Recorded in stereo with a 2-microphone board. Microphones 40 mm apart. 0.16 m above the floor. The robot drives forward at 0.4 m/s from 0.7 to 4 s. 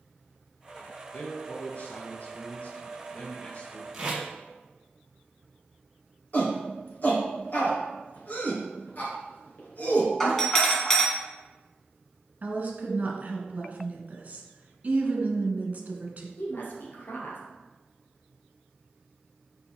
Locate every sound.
1.1 s a man speaking: 45° left (ahead or behind), 2.5 m; by 3.8 s 35° left (ahead or behind), 3.5 m
3.9 s tape being pulled: 15° right (ahead or behind), 2.5 m
6.3 s a shout: 50° left (ahead or behind), 2.5 m
10.2 s a doorbell: 10° left (ahead or behind), 1.7 m
12.4 s a woman speaking: 45° right (ahead or behind), 1.4 m
16.4 s a woman speaking: 55° left (ahead or behind), 2.5 m